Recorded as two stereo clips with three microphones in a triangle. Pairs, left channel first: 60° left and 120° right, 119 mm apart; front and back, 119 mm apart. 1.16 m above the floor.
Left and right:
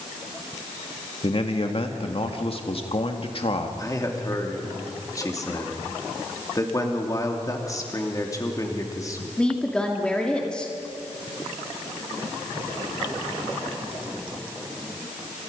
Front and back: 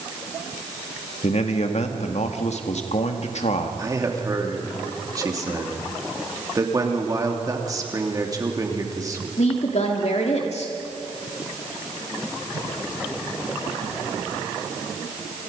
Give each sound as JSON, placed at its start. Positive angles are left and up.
{"t": 1.2, "sound": "a man speaking", "azimuth_deg": 20, "distance_m": 2.0}
{"t": 3.8, "sound": "a man speaking", "azimuth_deg": 120, "distance_m": 3.0}
{"t": 9.4, "sound": "a woman speaking", "azimuth_deg": -20, "distance_m": 2.0}